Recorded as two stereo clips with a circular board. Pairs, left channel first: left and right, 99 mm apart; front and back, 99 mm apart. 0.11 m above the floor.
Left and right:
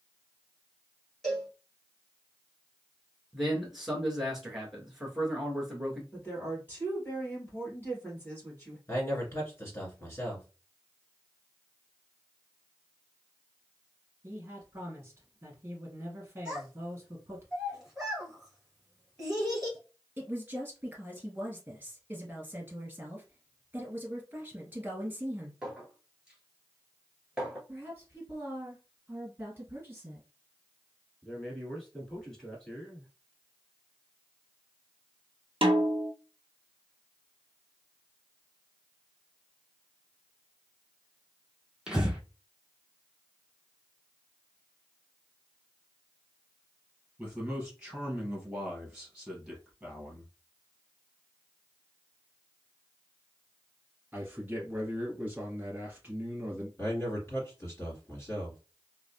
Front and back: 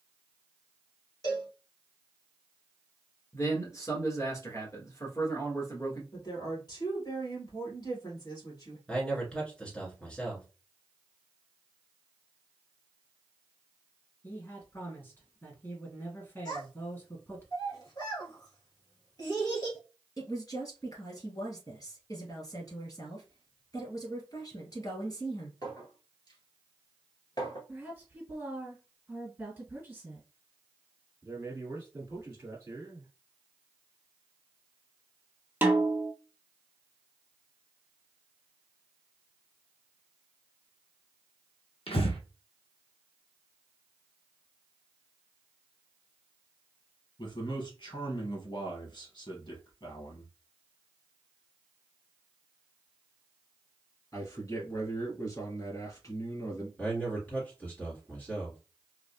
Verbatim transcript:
Then some disaster happens. For further onwards, the broken But there are two very important differences which you I never touched the stuff myself. He had promised that he would never fail those who put... It was just because he was this, Isabel said to herself, that it was a refreshment to go and see him. Perhaps people are are about to purchase it. There may be worse than poachers' traps here. With the most charming of wives, said Dick Bowen. I forget whether it was on that afternoon or the... I never touched the stuff myself.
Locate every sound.
1.2 s a cowbell: 5° left, 2 m
3.3 s a man speaking: 5° right, 1.2 m
6.1 s a woman speaking: 25° left, 2 m
8.9 s a man speaking: 70° left, 1.5 m
14.2 s a man speaking: 45° right, 1.5 m
16.4 s a child speaking: 10° right, 1.5 m
20.2 s a woman speaking: 25° right, 1.5 m
25.6 s a clink: 10° right, 1.4 m
27.7 s a woman speaking: 130° right, 1.6 m
31.2 s a man speaking: 165° left, 1.3 m
35.6 s a snare drum: 110° right, 0.6 m
41.9 s breathing: 10° right, 0.8 m
47.2 s a man speaking: 10° right, 1.8 m
54.1 s a man speaking: 25° right, 1.8 m
56.8 s a man speaking: 60° left, 1.9 m